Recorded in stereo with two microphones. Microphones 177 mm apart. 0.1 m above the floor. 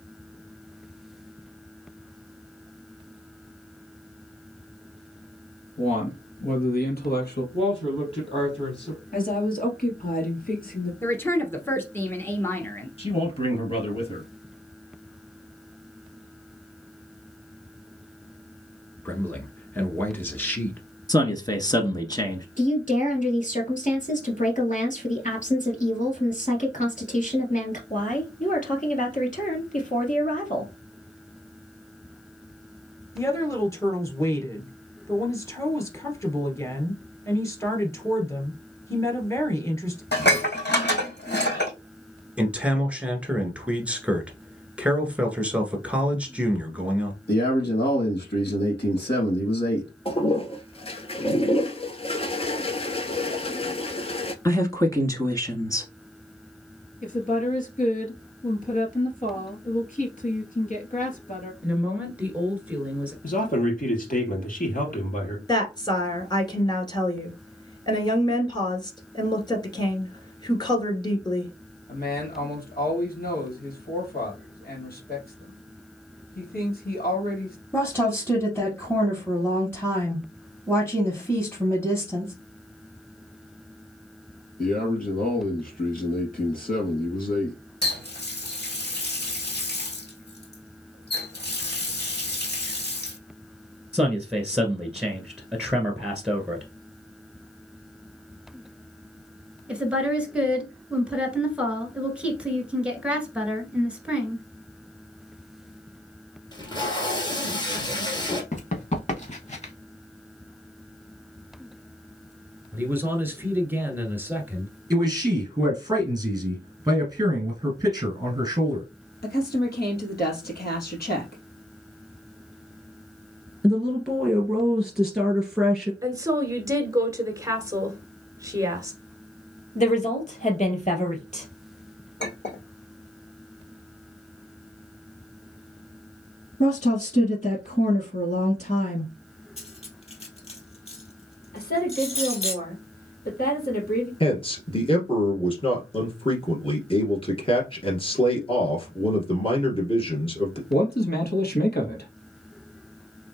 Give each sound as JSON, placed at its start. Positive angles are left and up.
{"t": 5.8, "sound": "a man speaking", "side_deg": 35, "distance_m": 1.3}
{"t": 7.5, "sound": "a woman speaking", "side_deg": 30, "distance_m": 2.5}
{"t": 9.1, "sound": "a woman speaking", "side_deg": 55, "distance_m": 2.0}
{"t": 11.0, "sound": "a woman speaking", "side_deg": 15, "distance_m": 1.3}
{"t": 13.0, "sound": "a man speaking", "side_deg": 35, "distance_m": 2.0}
{"t": 19.1, "sound": "a man speaking", "side_deg": 10, "distance_m": 1.2}
{"t": 21.1, "sound": "a man speaking", "side_deg": 20, "distance_m": 1.1}
{"t": 22.6, "sound": "a woman speaking", "side_deg": 45, "distance_m": 2.0}
{"t": 27.9, "sound": "a woman speaking", "side_deg": 45, "distance_m": 2.5}
{"t": 33.1, "sound": "a woman speaking", "side_deg": 15, "distance_m": 1.7}
{"t": 40.1, "sound": "dishes clattering", "side_deg": 70, "distance_m": 3.5}
{"t": 42.4, "sound": "a man speaking", "side_deg": -5, "distance_m": 1.2}
{"t": 47.3, "sound": "a man speaking", "side_deg": 65, "distance_m": 3.5}
{"t": 50.0, "sound": "a toilet flushing", "side_deg": 35, "distance_m": 0.7}
{"t": 54.5, "sound": "a woman speaking", "side_deg": 20, "distance_m": 1.2}
{"t": 57.0, "sound": "a woman speaking", "side_deg": 45, "distance_m": 1.9}
{"t": 61.6, "sound": "a woman speaking", "side_deg": -5, "distance_m": 1.3}
{"t": 63.2, "sound": "a man speaking", "side_deg": 50, "distance_m": 3.0}
{"t": 65.5, "sound": "a woman speaking", "side_deg": 25, "distance_m": 1.5}
{"t": 71.9, "sound": "a man speaking", "side_deg": 60, "distance_m": 3.0}
{"t": 77.7, "sound": "a woman speaking", "side_deg": 10, "distance_m": 2.5}
{"t": 84.6, "sound": "a man speaking", "side_deg": 50, "distance_m": 3.0}
{"t": 87.8, "sound": "a running tap", "side_deg": 70, "distance_m": 3.5}
{"t": 93.9, "sound": "a man speaking", "side_deg": -5, "distance_m": 1.3}
{"t": 99.7, "sound": "a woman speaking", "side_deg": -5, "distance_m": 1.5}
{"t": 106.5, "sound": "tape being pulled", "side_deg": 25, "distance_m": 2.0}
{"t": 108.5, "sound": "running footsteps", "side_deg": 45, "distance_m": 2.0}
{"t": 112.7, "sound": "a man speaking", "side_deg": -10, "distance_m": 1.4}
{"t": 114.9, "sound": "a man speaking", "side_deg": -20, "distance_m": 1.8}
{"t": 119.2, "sound": "a woman speaking", "side_deg": 60, "distance_m": 3.0}
{"t": 123.6, "sound": "a woman speaking", "side_deg": -5, "distance_m": 2.0}
{"t": 126.0, "sound": "a woman speaking", "side_deg": -20, "distance_m": 1.2}
{"t": 129.8, "sound": "a woman speaking", "side_deg": 40, "distance_m": 2.0}
{"t": 132.2, "sound": "a clink", "side_deg": 75, "distance_m": 3.0}
{"t": 136.6, "sound": "a woman speaking", "side_deg": 40, "distance_m": 3.0}
{"t": 139.6, "sound": "cutlery clinking", "side_deg": 35, "distance_m": 1.7}
{"t": 141.5, "sound": "a woman speaking", "side_deg": 60, "distance_m": 3.0}
{"t": 144.2, "sound": "a man speaking", "side_deg": 30, "distance_m": 2.0}
{"t": 150.7, "sound": "a man speaking", "side_deg": 65, "distance_m": 2.5}